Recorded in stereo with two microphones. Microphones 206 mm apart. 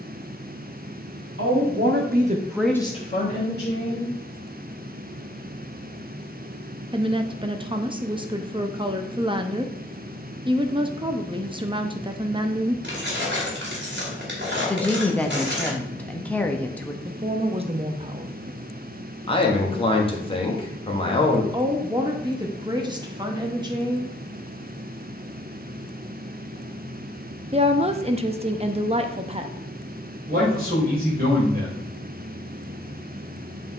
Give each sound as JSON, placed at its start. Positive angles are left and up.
{"t": 1.4, "sound": "a woman speaking", "side_deg": -65, "distance_m": 1.9}
{"t": 6.9, "sound": "a woman speaking", "side_deg": -25, "distance_m": 0.5}
{"t": 12.8, "sound": "keys jangling", "side_deg": -55, "distance_m": 2.0}
{"t": 14.7, "sound": "a woman speaking", "side_deg": 5, "distance_m": 0.7}
{"t": 17.1, "sound": "a woman speaking", "side_deg": -25, "distance_m": 0.7}
{"t": 19.3, "sound": "a man speaking", "side_deg": 25, "distance_m": 1.2}
{"t": 21.5, "sound": "a woman speaking", "side_deg": -20, "distance_m": 0.9}
{"t": 27.5, "sound": "a woman speaking", "side_deg": -30, "distance_m": 0.5}
{"t": 30.3, "sound": "a man speaking", "side_deg": -45, "distance_m": 3.5}